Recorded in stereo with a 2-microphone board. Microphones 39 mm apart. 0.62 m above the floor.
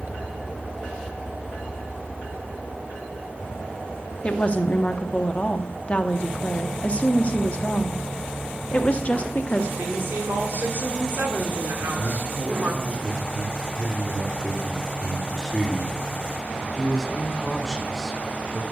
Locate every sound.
4.2 s a woman speaking: 30° left (ahead or behind), 0.7 m
9.8 s a woman speaking: 60° right (ahead or behind), 1.4 m
11.8 s a man speaking: centre (ahead or behind), 1.6 m
16.8 s a man speaking: 5° left (ahead or behind), 1.8 m